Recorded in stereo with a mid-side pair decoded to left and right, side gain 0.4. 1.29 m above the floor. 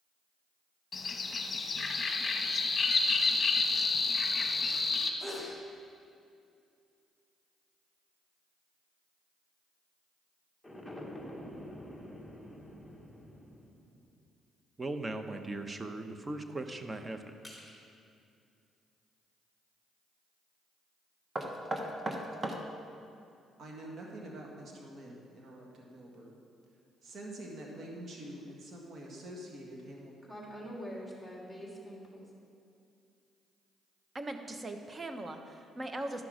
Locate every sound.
0.9 s a bird: 40° left, 1.0 m
5.2 s a sneeze: 10° left, 4 m
10.6 s an explosion: straight ahead, 1.3 m
14.8 s a man speaking: 25° right, 0.8 m
17.4 s crushing: straight ahead, 4 m
21.4 s knocking: 35° right, 1.2 m
23.6 s a woman speaking: 55° right, 1.7 m
30.2 s a woman speaking: 5° right, 3 m
34.1 s a woman speaking: 30° right, 1.0 m